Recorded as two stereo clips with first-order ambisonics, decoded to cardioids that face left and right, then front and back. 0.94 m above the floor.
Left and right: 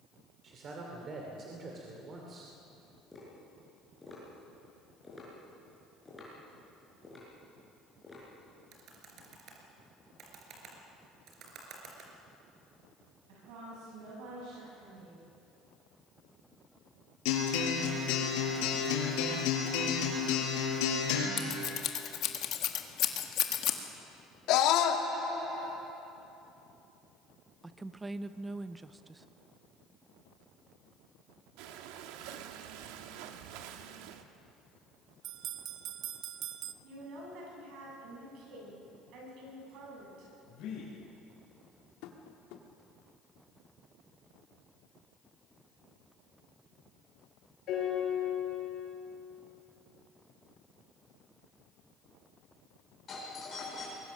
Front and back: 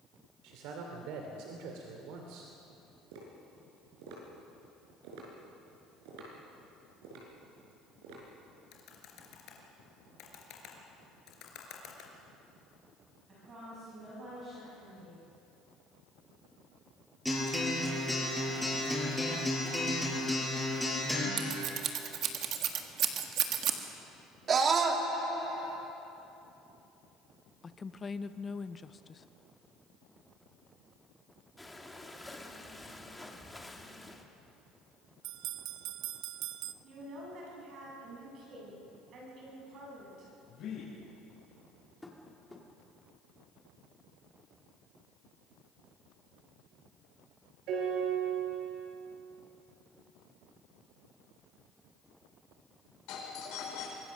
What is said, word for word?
She sat up in bed and was interested at once. Complain of no injustice. You know that we have a new king and a new parliament. We?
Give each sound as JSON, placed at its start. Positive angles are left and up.
{"t": 0.4, "sound": "a man speaking", "azimuth_deg": -150, "distance_m": 2.5}
{"t": 3.1, "sound": "tapping", "azimuth_deg": 175, "distance_m": 6.5}
{"t": 8.7, "sound": "typing on a keyboard", "azimuth_deg": -40, "distance_m": 3.5}
{"t": 13.3, "sound": "a woman speaking", "azimuth_deg": -115, "distance_m": 6.5}
{"t": 17.2, "sound": "a guitar", "azimuth_deg": 85, "distance_m": 5.0}
{"t": 21.4, "sound": "scissors", "azimuth_deg": 135, "distance_m": 1.5}
{"t": 24.5, "sound": "a scream", "azimuth_deg": 120, "distance_m": 2.5}
{"t": 27.6, "sound": "a woman speaking", "azimuth_deg": -35, "distance_m": 0.5}
{"t": 31.6, "sound": "breathing", "azimuth_deg": -85, "distance_m": 1.4}
{"t": 35.2, "sound": "a bell", "azimuth_deg": -140, "distance_m": 0.6}
{"t": 36.8, "sound": "a woman speaking", "azimuth_deg": -130, "distance_m": 9.0}
{"t": 40.5, "sound": "a man speaking", "azimuth_deg": 45, "distance_m": 4.5}
{"t": 42.0, "sound": "tapping", "azimuth_deg": 85, "distance_m": 1.9}
{"t": 47.7, "sound": "a piano", "azimuth_deg": 140, "distance_m": 8.5}
{"t": 53.1, "sound": "a doorbell", "azimuth_deg": 25, "distance_m": 5.0}